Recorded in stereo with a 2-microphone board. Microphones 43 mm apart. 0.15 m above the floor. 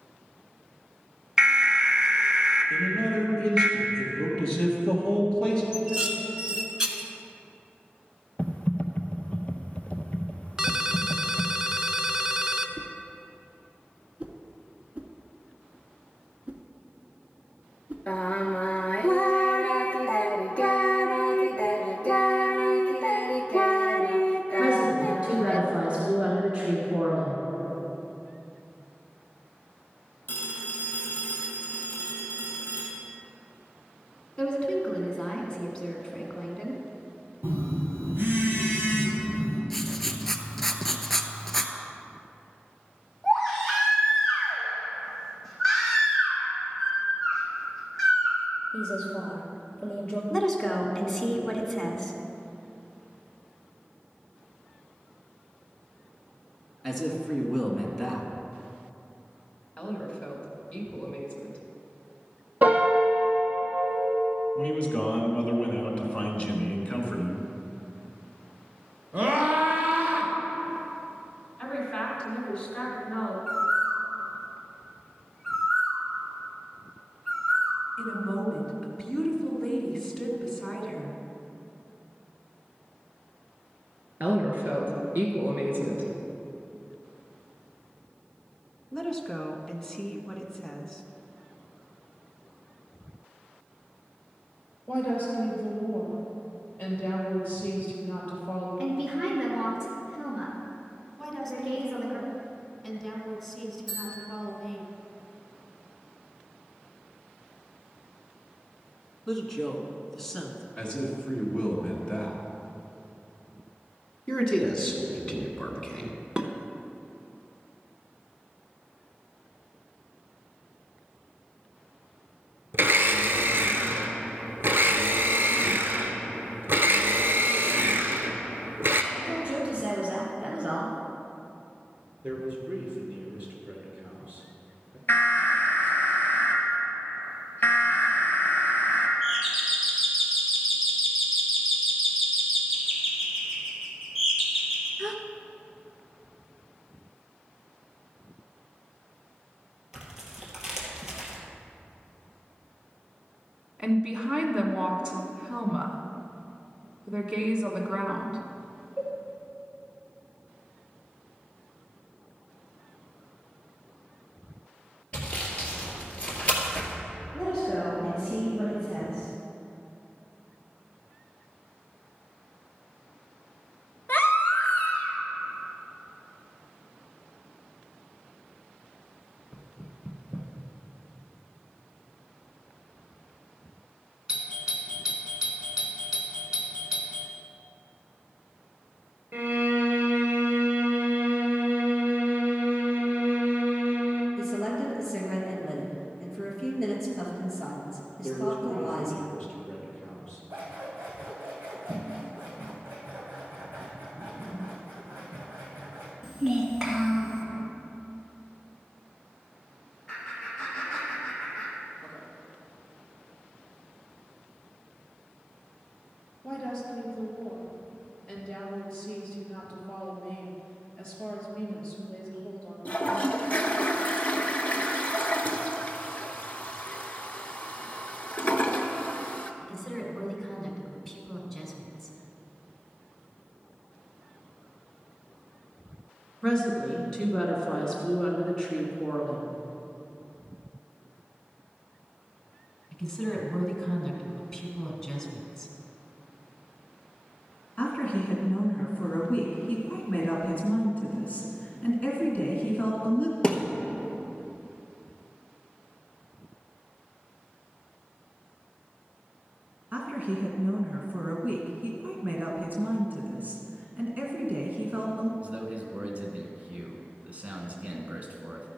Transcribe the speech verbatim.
In another instant, it looked as if the whole place... There was a twinkle in his eye as he observed Frank Langdon. He's as far from the enjoyment. Let us go and see what it says. As if free will meant that. Eleanor felt equal amazement. When he was gone, Mother went out to find Jimmy and comfort him. Ah! Every fact and every scrap of knowledge. In a moment, a beautiful lady stood beside her. Eleanor felt equal amazement. Let us go and see what it says. Why dost leave the war, and downward cease not to follow? And behind them walked Helma. Why dost gaze on the ground, and downward cease not to follow me? Little Joe, the seventh. As if free will meant that. Here it is, continued Barbicane. There was grief in the aristocratic house. And behind them walked Helma, with her gaze on the ground. Puffed in silence, his thoughtful eyes. Why dost leave the war, and downward cease you not to follow me, as far as Minos who lays a hold on me? Consider it worthy conduct of a pupil of Jesuits. Presently, two butterflies flew under the tree quarreling. I consider it worthy conduct of a pupil of Jesuits. After he had known her for a week, he quite made up his mind to this, and every day he felt a little... He had known her for a week, he quite made up his mind to this, and every day he felt... As though his words had been cue, the sounds again burst forth.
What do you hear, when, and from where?
1.4 s an alarm: 15° right (ahead or behind), 1.0 m
2.7 s a man speaking: 20° left (ahead or behind), 2.5 m
5.7 s dishes clattering: 15° right (ahead or behind), 1.0 m
8.4 s typing on a keyboard: 35° left (ahead or behind), 0.6 m
10.6 s a ringtone: 15° right (ahead or behind), 0.5 m
12.8 s a whoosh: 35° right (ahead or behind), 0.8 m
18.1 s singing: 35° left (ahead or behind), 0.5 m
24.6 s a woman speaking: 25° right (ahead or behind), 1.4 m
30.3 s a phone ringing: 50° left (ahead or behind), 2.5 m
34.4 s a woman speaking: 25° left (ahead or behind), 1.4 m
37.4 s a phone buzzing: 55° right (ahead or behind), 2.5 m
39.7 s writing: 10° left (ahead or behind), 0.6 m
43.2 s a baby crying: 5° left (ahead or behind), 2.5 m
48.7 s a woman speaking: 25° left (ahead or behind), 2.5 m
50.3 s a woman speaking: centre (ahead or behind), 1.1 m
56.8 s a man speaking: 5° left (ahead or behind), 1.9 m
59.8 s a woman speaking: 30° left (ahead or behind), 1.6 m
62.6 s a piano: 40° right (ahead or behind), 0.9 m
64.5 s a man speaking: 30° left (ahead or behind), 1.3 m
69.1 s a scream: 30° right (ahead or behind), 2.0 m
71.6 s a woman speaking: 25° left (ahead or behind), 1.7 m
73.5 s a bird: centre (ahead or behind), 1.7 m
78.0 s a woman speaking: centre (ahead or behind), 1.2 m
84.2 s a woman speaking: 50° right (ahead or behind), 2.5 m
88.9 s a woman speaking: 15° left (ahead or behind), 1.2 m
94.9 s a woman speaking: 40° left (ahead or behind), 3.5 m
98.8 s a woman speaking: 15° right (ahead or behind), 2 m
101.2 s a woman speaking: 5° left (ahead or behind), 1.6 m
103.9 s a bell: 5° left (ahead or behind), 3 m
109.3 s a woman speaking: 10° left (ahead or behind), 1.5 m
110.8 s a man speaking: 25° left (ahead or behind), 2 m
114.3 s a man speaking: 20° left (ahead or behind), 1.5 m
116.4 s dishes clattering: 20° right (ahead or behind), 0.8 m
122.7 s a blender: 65° right (ahead or behind), 0.8 m
129.1 s a woman speaking: 30° right (ahead or behind), 1.6 m
132.2 s a man speaking: 30° right (ahead or behind), 2.5 m
135.1 s an alarm: 55° left (ahead or behind), 1.9 m
139.2 s a doorbell: 5° right (ahead or behind), 2.5 m
145.0 s a gasp: centre (ahead or behind), 0.7 m
149.9 s tearing paper: 10° right (ahead or behind), 2 m
153.8 s a woman speaking: 15° right (ahead or behind), 1.0 m
159.0 s a cowbell: 10° right (ahead or behind), 2 m
165.1 s sawing: 30° left (ahead or behind), 2.5 m
167.3 s a woman speaking: 10° right (ahead or behind), 2.5 m
174.1 s a baby crying: 55° left (ahead or behind), 1.0 m
179.5 s knocking: 5° right (ahead or behind), 0.8 m
184.3 s a doorbell: 15° right (ahead or behind), 1.8 m
189.3 s a violin: 50° right (ahead or behind), 1.5 m
194.4 s a woman speaking: 5° left (ahead or behind), 3 m
198.2 s a man speaking: 15° left (ahead or behind), 3 m
200.5 s scissors: 50° right (ahead or behind), 3 m
206.2 s a child speaking: 10° right (ahead or behind), 1.2 m
210.1 s laughter: 15° left (ahead or behind), 2.5 m
216.4 s a woman speaking: 20° left (ahead or behind), 3 m
222.8 s a toilet flushing: 40° left (ahead or behind), 0.8 m
229.6 s a woman speaking: 5° left (ahead or behind), 1.5 m
236.4 s a woman speaking: 15° left (ahead or behind), 1.7 m
242.9 s a woman speaking: 15° left (ahead or behind), 1.6 m
247.8 s a woman speaking: 40° left (ahead or behind), 1.7 m
253.4 s a thud: 25° left (ahead or behind), 0.9 m
259.9 s a woman speaking: 40° right (ahead or behind), 1.8 m
265.4 s a man speaking: 35° right (ahead or behind), 1.3 m